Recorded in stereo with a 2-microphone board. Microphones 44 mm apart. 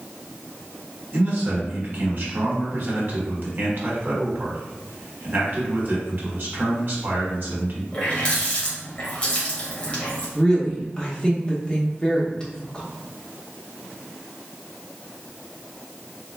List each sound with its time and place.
1.1 s a man speaking: 50° right (ahead or behind), 1.1 m
7.9 s a running tap: 25° left (ahead or behind), 1.3 m
10.3 s a woman speaking: 15° left (ahead or behind), 0.7 m